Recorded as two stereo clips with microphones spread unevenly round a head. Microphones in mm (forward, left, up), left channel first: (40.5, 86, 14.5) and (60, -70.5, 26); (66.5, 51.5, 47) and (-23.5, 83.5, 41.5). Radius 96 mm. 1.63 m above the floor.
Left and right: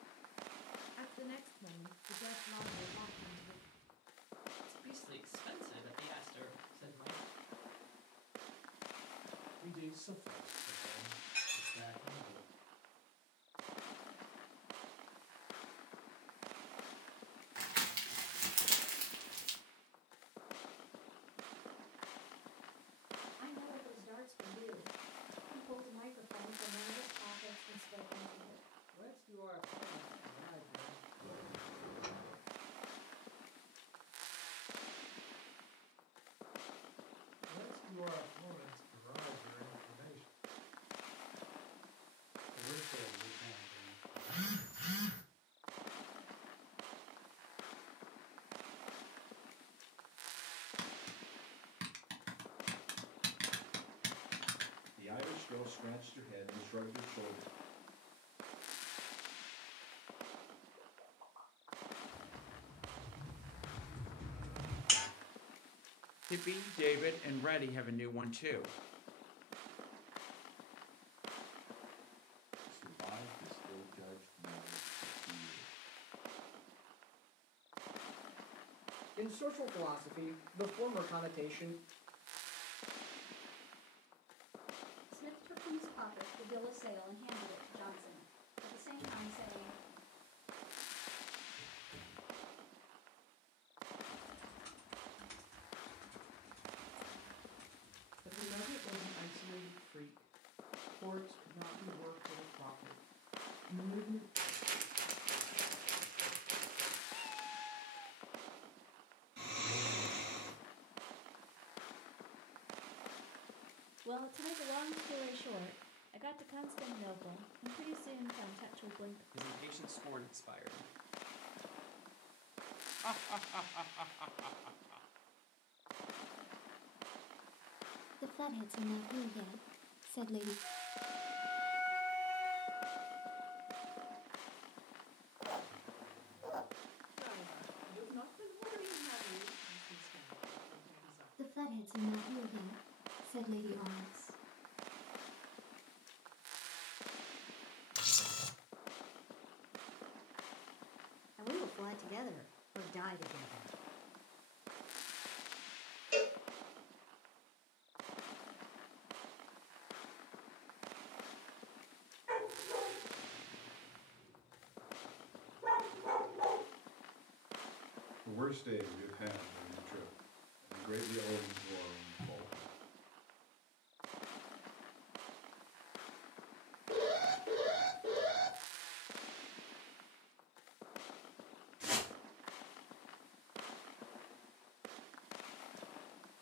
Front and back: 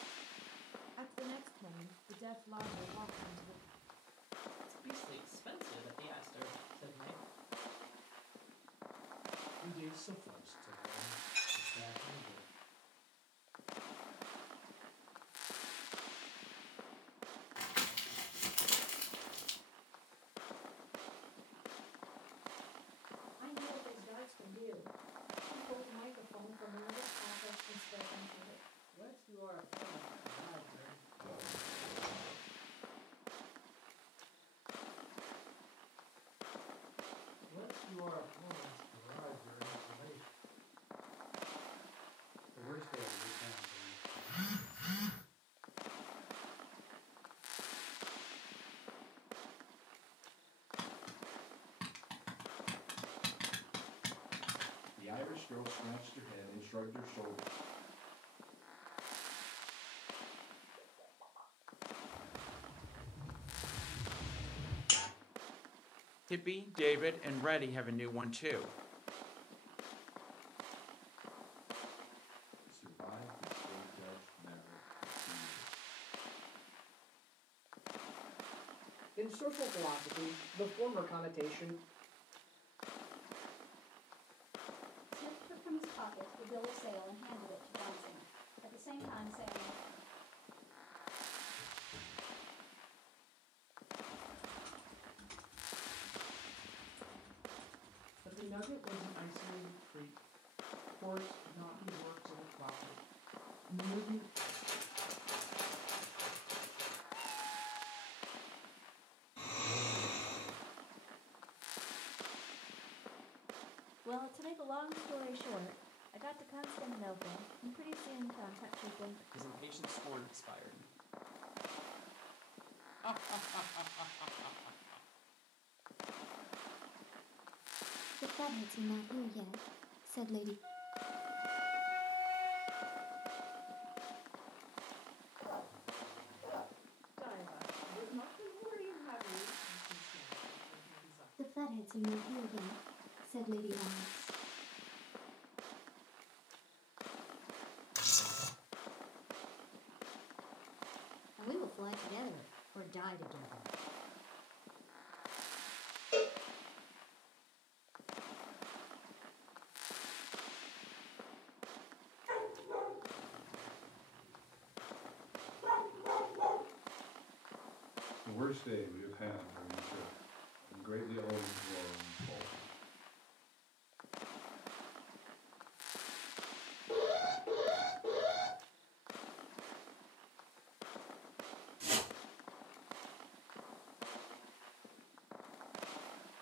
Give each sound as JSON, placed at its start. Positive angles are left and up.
{"t": 1.0, "sound": "a woman speaking", "azimuth_deg": 125, "distance_m": 0.6}
{"t": 2.6, "sound": "an explosion", "azimuth_deg": -125, "distance_m": 3.5}
{"t": 4.7, "sound": "a woman speaking", "azimuth_deg": -95, "distance_m": 2.0}
{"t": 9.6, "sound": "a man speaking", "azimuth_deg": -125, "distance_m": 2.0}
{"t": 11.3, "sound": "dishes clattering", "azimuth_deg": -130, "distance_m": 0.7}
{"t": 17.6, "sound": "crumpling", "azimuth_deg": -90, "distance_m": 1.4}
{"t": 23.4, "sound": "a woman speaking", "azimuth_deg": -150, "distance_m": 1.3}
{"t": 28.9, "sound": "a man speaking", "azimuth_deg": -70, "distance_m": 1.5}
{"t": 31.2, "sound": "a bell", "azimuth_deg": -120, "distance_m": 3.0}
{"t": 37.5, "sound": "a man speaking", "azimuth_deg": -65, "distance_m": 1.8}
{"t": 42.5, "sound": "a man speaking", "azimuth_deg": -105, "distance_m": 2.5}
{"t": 44.1, "sound": "a phone buzzing", "azimuth_deg": -85, "distance_m": 1.0}
{"t": 50.8, "sound": "tapping", "azimuth_deg": -110, "distance_m": 0.8}
{"t": 55.0, "sound": "a man speaking", "azimuth_deg": -90, "distance_m": 1.9}
{"t": 60.8, "sound": "a pop", "azimuth_deg": -145, "distance_m": 2.5}
{"t": 62.1, "sound": "a rattle", "azimuth_deg": -100, "distance_m": 3.5}
{"t": 64.9, "sound": "a buzzer", "azimuth_deg": 5, "distance_m": 1.6}
{"t": 66.3, "sound": "a woman speaking", "azimuth_deg": 65, "distance_m": 0.6}
{"t": 72.7, "sound": "a man speaking", "azimuth_deg": -50, "distance_m": 1.7}
{"t": 79.2, "sound": "a man speaking", "azimuth_deg": -105, "distance_m": 3.0}
{"t": 85.1, "sound": "a woman speaking", "azimuth_deg": -85, "distance_m": 2.5}
{"t": 89.0, "sound": "a cupboard door", "azimuth_deg": -110, "distance_m": 1.5}
{"t": 94.1, "sound": "typing on a keyboard", "azimuth_deg": -140, "distance_m": 2.0}
{"t": 98.2, "sound": "a woman speaking", "azimuth_deg": -150, "distance_m": 0.9}
{"t": 104.3, "sound": "a rattle", "azimuth_deg": -80, "distance_m": 0.5}
{"t": 107.1, "sound": "a cat meowing", "azimuth_deg": -10, "distance_m": 0.8}
{"t": 109.4, "sound": "snoring", "azimuth_deg": -75, "distance_m": 2.0}
{"t": 114.0, "sound": "a woman speaking", "azimuth_deg": -120, "distance_m": 0.5}
{"t": 119.3, "sound": "a man speaking", "azimuth_deg": -135, "distance_m": 0.7}
{"t": 123.0, "sound": "laughter", "azimuth_deg": 10, "distance_m": 0.7}
{"t": 128.2, "sound": "a woman speaking", "azimuth_deg": 35, "distance_m": 0.5}
{"t": 130.6, "sound": "a flute", "azimuth_deg": 165, "distance_m": 0.7}
{"t": 135.4, "sound": "a squeak", "azimuth_deg": 0, "distance_m": 0.7}
{"t": 137.2, "sound": "a woman speaking", "azimuth_deg": -85, "distance_m": 1.9}
{"t": 141.4, "sound": "a woman speaking", "azimuth_deg": -100, "distance_m": 1.8}
{"t": 147.9, "sound": "a camera shutter", "azimuth_deg": 35, "distance_m": 0.9}
{"t": 151.4, "sound": "a woman speaking", "azimuth_deg": 20, "distance_m": 0.8}
{"t": 156.1, "sound": "a cowbell", "azimuth_deg": -80, "distance_m": 1.7}
{"t": 162.3, "sound": "a dog barking", "azimuth_deg": -165, "distance_m": 1.7}
{"t": 168.2, "sound": "a man speaking", "azimuth_deg": -85, "distance_m": 1.7}
{"t": 172.2, "sound": "a cupboard door", "azimuth_deg": -10, "distance_m": 1.5}
{"t": 176.9, "sound": "an alarm", "azimuth_deg": -75, "distance_m": 1.8}
{"t": 181.8, "sound": "a whoosh", "azimuth_deg": -170, "distance_m": 1.0}